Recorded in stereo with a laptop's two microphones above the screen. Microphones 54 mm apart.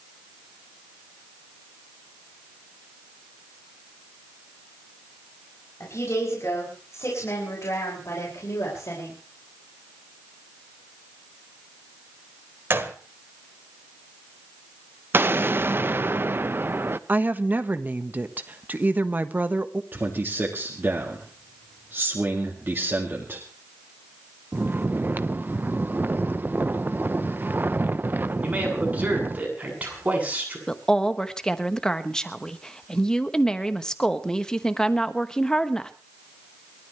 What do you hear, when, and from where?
5.8 s a woman speaking: 60° left (ahead or behind), 7 m; by 9.1 s 75° left (ahead or behind), 5 m
12.7 s a gunshot: 45° right (ahead or behind), 1.6 m
15.1 s an explosion: 40° right (ahead or behind), 0.7 m
17.1 s a woman speaking: 30° right (ahead or behind), 1.2 m
19.9 s a man speaking: 40° right (ahead or behind), 2 m
24.5 s snoring: 35° right (ahead or behind), 0.6 m
28.4 s a man speaking: 30° right (ahead or behind), 8.5 m
30.7 s a woman speaking: 15° left (ahead or behind), 0.9 m